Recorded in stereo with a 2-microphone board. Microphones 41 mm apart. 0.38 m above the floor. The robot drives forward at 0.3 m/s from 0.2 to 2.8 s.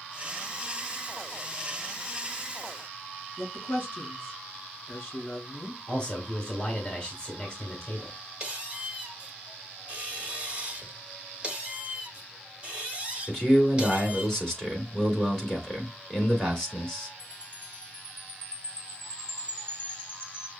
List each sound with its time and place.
3.4 s a woman speaking: 45° left (ahead or behind), 3.5 m
5.9 s a man speaking: 20° left (ahead or behind), 1.3 m
8.4 s a squeak: 25° right (ahead or behind), 0.9 m
13.3 s a man speaking: 10° left (ahead or behind), 1.6 m
17.2 s a chime: 30° left (ahead or behind), 4 m